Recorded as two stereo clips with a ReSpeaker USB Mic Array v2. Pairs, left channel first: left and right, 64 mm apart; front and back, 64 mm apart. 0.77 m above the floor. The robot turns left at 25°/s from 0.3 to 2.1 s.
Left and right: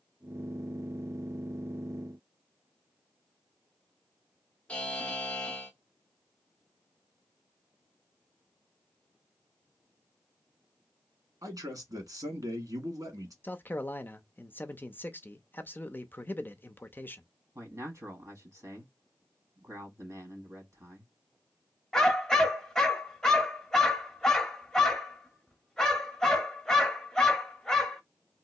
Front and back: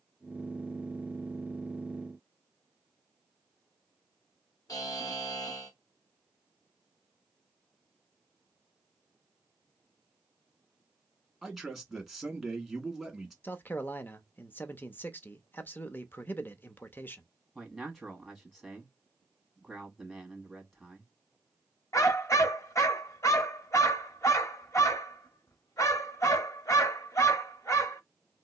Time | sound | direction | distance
4.7 | a buzzer | 15° left | 1.0 m
11.4 | a man speaking | 90° right | 1.5 m
13.4 | a man speaking | 45° left | 0.6 m
17.6 | a man speaking | 90° right | 1.5 m
21.9 | a dog barking | 10° left | 0.7 m